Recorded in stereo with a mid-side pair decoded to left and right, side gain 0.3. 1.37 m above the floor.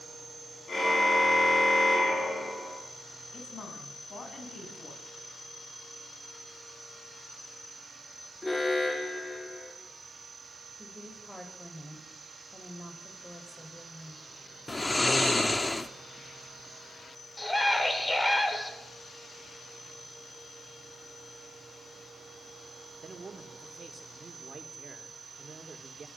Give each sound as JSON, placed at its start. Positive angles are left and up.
{"t": 0.7, "sound": "a car horn", "azimuth_deg": 55, "distance_m": 10.0}
{"t": 3.3, "sound": "a woman speaking", "azimuth_deg": 55, "distance_m": 9.5}
{"t": 8.4, "sound": "an alarm", "azimuth_deg": 25, "distance_m": 5.0}
{"t": 10.8, "sound": "a woman speaking", "azimuth_deg": 20, "distance_m": 7.5}
{"t": 14.7, "sound": "snoring", "azimuth_deg": 25, "distance_m": 1.9}
{"t": 17.4, "sound": "a scream", "azimuth_deg": 20, "distance_m": 5.5}
{"t": 23.0, "sound": "a man speaking", "azimuth_deg": -50, "distance_m": 4.0}